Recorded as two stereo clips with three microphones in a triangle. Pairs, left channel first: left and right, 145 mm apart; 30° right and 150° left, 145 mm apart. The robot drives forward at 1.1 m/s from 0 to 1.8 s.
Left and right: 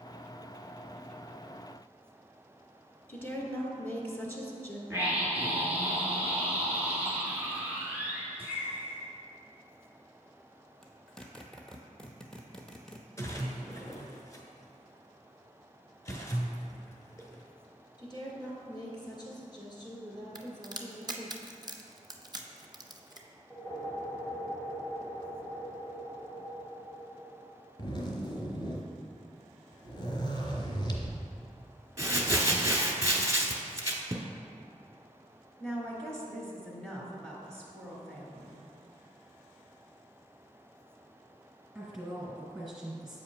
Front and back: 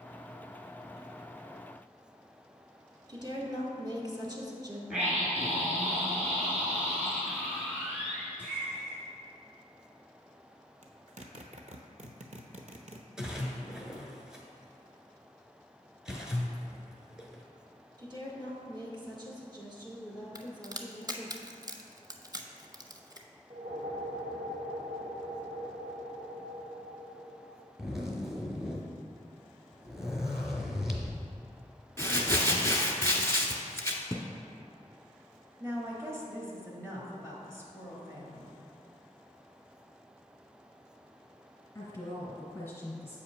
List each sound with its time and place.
3.1 s a woman speaking: 150° left, 1.3 m
4.9 s a scream: 140° right, 1.2 m
10.8 s a zipper: 175° left, 0.6 m
13.2 s a splash: 70° left, 1.0 m
18.0 s a woman speaking: 120° left, 1.8 m
20.4 s a crack: 145° right, 0.6 m
23.5 s a whoosh: 160° left, 1.2 m
27.8 s a zipper: 65° left, 1.0 m
32.0 s crumpling: 75° right, 0.8 m
35.6 s a woman speaking: 165° left, 1.4 m
41.8 s a woman speaking: 10° right, 1.4 m